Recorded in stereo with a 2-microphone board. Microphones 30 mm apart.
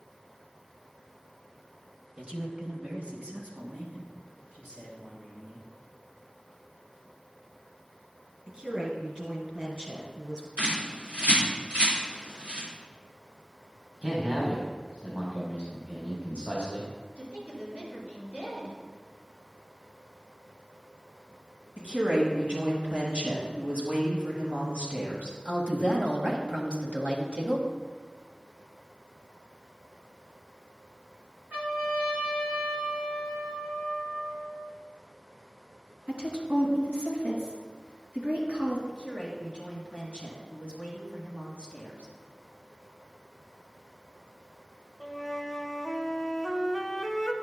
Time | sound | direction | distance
2.2 | a man speaking | 35° right (ahead or behind) | 1.1 m
8.5 | a woman speaking | 30° right (ahead or behind) | 2.5 m
10.6 | a bird | 55° right (ahead or behind) | 2.5 m
14.0 | a man speaking | 40° right (ahead or behind) | 1.8 m
17.2 | a woman speaking | 50° right (ahead or behind) | 3.5 m
21.8 | a woman speaking | 65° right (ahead or behind) | 3 m
25.4 | a woman speaking | 50° right (ahead or behind) | 1.6 m
31.5 | a trumpet | 70° right (ahead or behind) | 3.5 m
36.1 | a woman speaking | 65° right (ahead or behind) | 3 m
38.9 | a woman speaking | 45° right (ahead or behind) | 1.7 m
45.0 | a flute | 10° left (ahead or behind) | 0.7 m